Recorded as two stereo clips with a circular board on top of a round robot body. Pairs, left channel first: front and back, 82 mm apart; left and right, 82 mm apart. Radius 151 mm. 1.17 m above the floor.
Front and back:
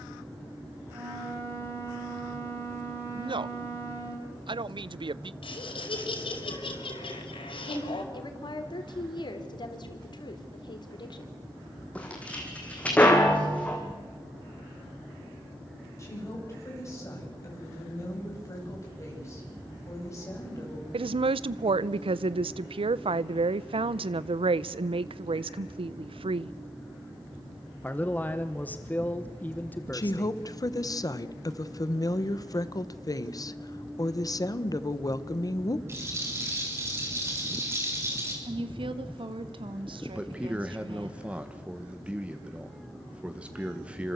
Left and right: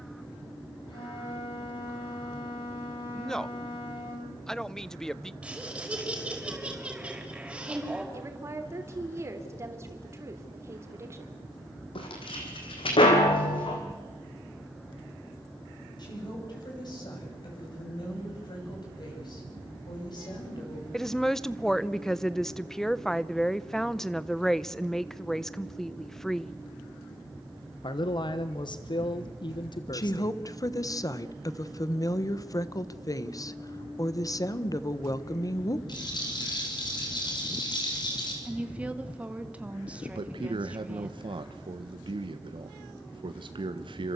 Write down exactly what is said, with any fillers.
No, I don't mean to be a bee. It required thirteen years to demonstrate the truth of Kate's prediction. She hoped for the sight of the familiar freckled face, or the sound of it. It is most important because it is to purify the very fountain of the race and make the race completely free. Our little island was filled even to bursting. She hoped for the sight of a familiar freckled face, or the sound of a welcoming whoop. And you feel the forward tones strike. But Peter had no thought for the beauty of it all, for the spirit of fear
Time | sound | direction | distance
0.9 | a flute | 115° left | 9.5 m
3.1 | a man speaking | 175° left | 0.7 m
5.4 | laughter | 15° right | 5 m
8.1 | a woman speaking | 30° right | 3.5 m
11.9 | footsteps | 75° left | 3 m
16.0 | a woman speaking | 55° left | 9.5 m
20.9 | a woman speaking | 175° left | 0.7 m
27.8 | a man speaking | 70° left | 1.2 m
29.9 | a woman speaking | 45° left | 1.2 m
35.9 | a rattle | 120° left | 6.5 m
38.5 | a woman speaking | 165° right | 2.0 m
40.1 | a man speaking | 105° right | 1.4 m